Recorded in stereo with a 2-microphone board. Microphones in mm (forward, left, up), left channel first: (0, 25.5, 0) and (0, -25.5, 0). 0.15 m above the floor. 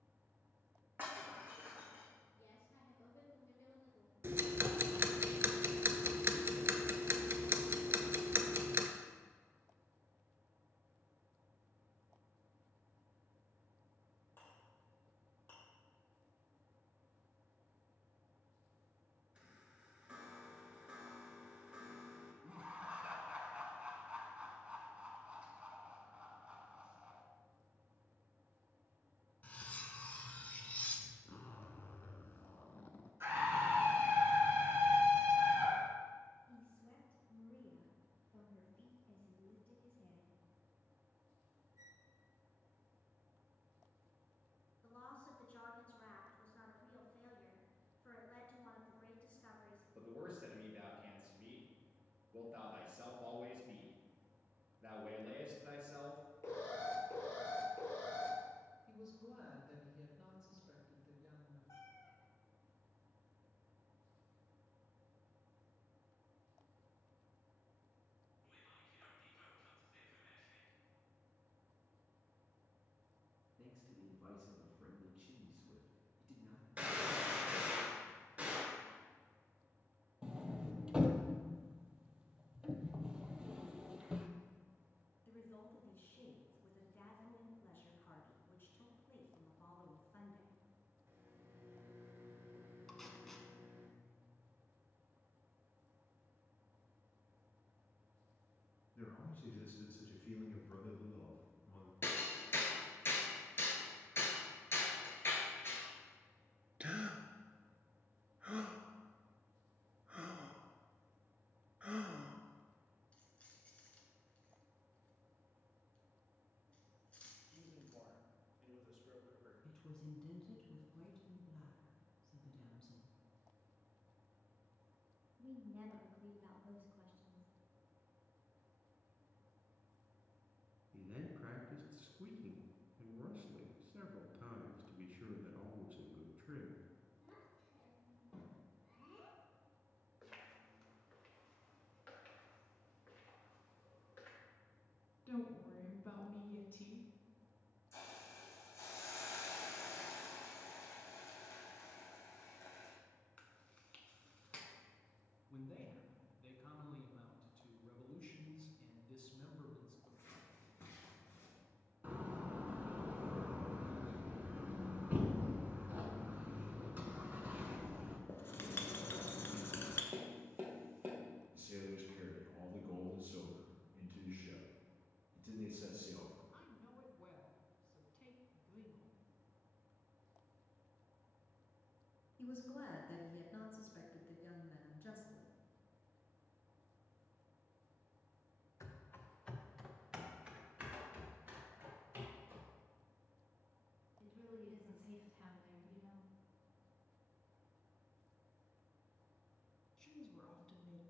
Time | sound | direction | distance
1.0 | breaking glass | 35° right (ahead or behind) | 3 m
2.4 | a woman speaking | 65° left (ahead or behind) | 3 m
4.2 | ticking | 50° right (ahead or behind) | 0.5 m
14.4 | a clink | 45° left (ahead or behind) | 3 m
19.4 | a chime | 20° right (ahead or behind) | 1.4 m
22.4 | laughter | 25° right (ahead or behind) | 1.1 m
29.4 | cutlery clinking | 30° left (ahead or behind) | 0.7 m
31.2 | a zipper | 45° left (ahead or behind) | 0.7 m
33.2 | a scream | 45° right (ahead or behind) | 1.8 m
36.5 | a woman speaking | 30° left (ahead or behind) | 3 m
41.8 | a squeak | 80° right | 1.2 m
44.8 | a woman speaking | 25° left (ahead or behind) | 1.6 m
50.0 | a man speaking | 25° right (ahead or behind) | 2.5 m
56.4 | an alarm | 60° left (ahead or behind) | 2 m
58.9 | a woman speaking | 15° right (ahead or behind) | 3 m
61.7 | a cat meowing | 75° left (ahead or behind) | 1.2 m
68.4 | whispering | 15° left (ahead or behind) | 1.5 m
73.6 | a man speaking | 5° right (ahead or behind) | 2 m
76.8 | a gunshot | 25° right (ahead or behind) | 1.9 m
80.2 | a sliding door | 15° right (ahead or behind) | 0.8 m
85.2 | a woman speaking | 40° left (ahead or behind) | 1.4 m
91.1 | a microwave | 50° right (ahead or behind) | 1.7 m
92.9 | tape being pulled | 5° left (ahead or behind) | 1.0 m
99.0 | a man speaking | 35° left (ahead or behind) | 1.9 m
102.0 | hammering | 50° left (ahead or behind) | 1.3 m
106.8 | a gasp | 25° right (ahead or behind) | 0.6 m
113.1 | keys jangling | 25° left (ahead or behind) | 1.3 m
117.5 | a man speaking | 10° right (ahead or behind) | 3 m
119.6 | a woman speaking | 15° left (ahead or behind) | 1.3 m
125.4 | a woman speaking | 40° right (ahead or behind) | 1.6 m
130.9 | a man speaking | 30° right (ahead or behind) | 1.2 m
137.2 | a child speaking | 10° left (ahead or behind) | 3.5 m
140.2 | footsteps | centre (ahead or behind) | 3 m
145.3 | a woman speaking | 40° left (ahead or behind) | 1.4 m
147.9 | a hiss | 55° left (ahead or behind) | 1.5 m
153.4 | chewing | 25° left (ahead or behind) | 1.3 m
155.5 | a man speaking | 20° left (ahead or behind) | 1.4 m
160.1 | scissors | 50° left (ahead or behind) | 2.5 m
162.0 | a door slam | 35° right (ahead or behind) | 1.0 m
168.3 | writing | 50° left (ahead or behind) | 0.7 m
170.1 | tapping | 40° right (ahead or behind) | 1.9 m
171.5 | a man speaking | 40° right (ahead or behind) | 2.5 m
176.5 | a woman speaking | 20° left (ahead or behind) | 1.1 m
182.4 | a woman speaking | 45° left (ahead or behind) | 1.6 m
188.8 | running footsteps | 60° left (ahead or behind) | 1.3 m
194.2 | a woman speaking | 30° right (ahead or behind) | 2.0 m
200.0 | a woman speaking | 10° left (ahead or behind) | 1.1 m